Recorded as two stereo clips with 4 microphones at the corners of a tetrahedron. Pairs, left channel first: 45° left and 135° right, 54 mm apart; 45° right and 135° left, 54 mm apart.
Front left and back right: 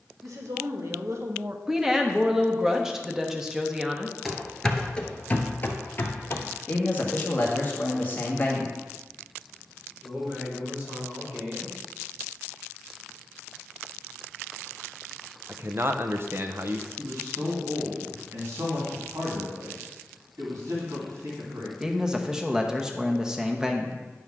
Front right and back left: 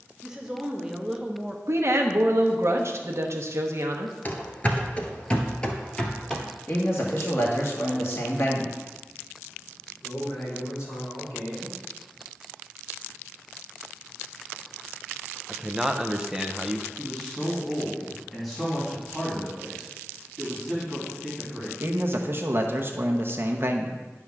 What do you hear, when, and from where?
0.2 s a woman speaking: 145° right, 1.8 m; by 1.6 s 150° right, 0.6 m
1.7 s a woman speaking: 145° left, 1.0 m
4.2 s running footsteps: 45° right, 1.1 m; by 6.4 s 30° left, 1.5 m
6.7 s a man speaking: 10° right, 1.8 m
10.0 s a man speaking: 80° right, 3.5 m
15.5 s a man speaking: 150° right, 0.6 m
17.0 s a man speaking: 130° right, 2.5 m
21.8 s a man speaking: 150° left, 0.9 m